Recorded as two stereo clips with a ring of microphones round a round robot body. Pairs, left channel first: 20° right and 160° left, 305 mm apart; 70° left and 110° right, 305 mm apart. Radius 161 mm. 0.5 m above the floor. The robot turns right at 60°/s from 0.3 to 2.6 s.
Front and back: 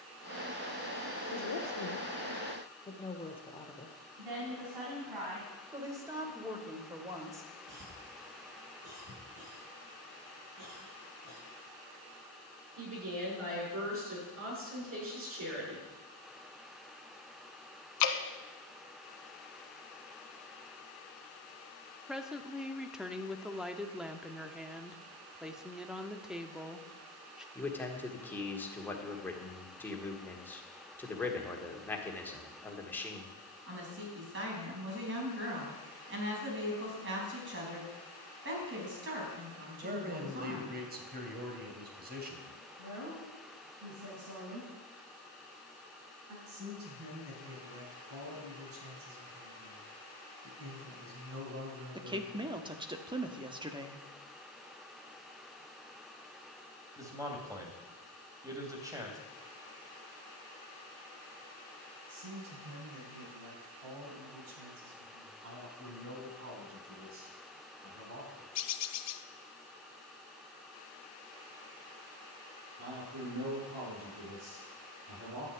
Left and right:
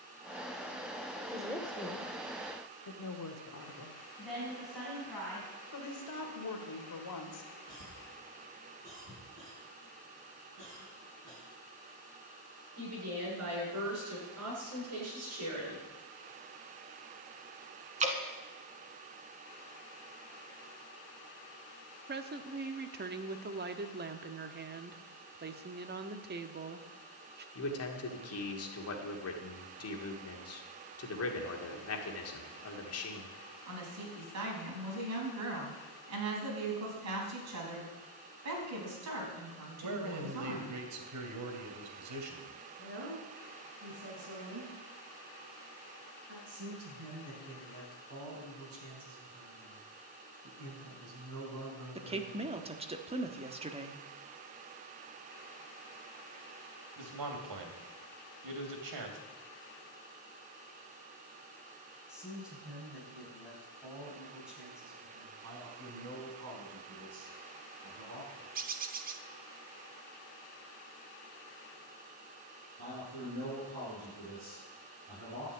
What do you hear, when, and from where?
1.3 s a woman speaking: 30° right, 1.4 m; by 3.9 s 50° left, 1.4 m
4.2 s a woman speaking: 155° left, 4.5 m
5.7 s a woman speaking: 80° left, 2.5 m
7.7 s a cough: 160° right, 6.5 m
12.8 s a woman speaking: 155° right, 7 m
18.0 s dripping: 45° right, 1.5 m
22.1 s a woman speaking: 115° right, 1.0 m
27.6 s a man speaking: 60° left, 1.9 m
33.7 s a woman speaking: 150° right, 4.5 m
39.8 s a man speaking: 145° right, 2.5 m
42.8 s a woman speaking: 165° right, 3.5 m
46.5 s a man speaking: 155° right, 4.5 m
52.0 s a woman speaking: 150° right, 1.1 m
57.0 s a man speaking: 125° right, 3 m
62.1 s a man speaking: 160° left, 4.5 m
65.4 s a man speaking: 155° right, 3.5 m
68.5 s a bird: 55° right, 0.8 m
72.8 s a man speaking: 150° right, 6 m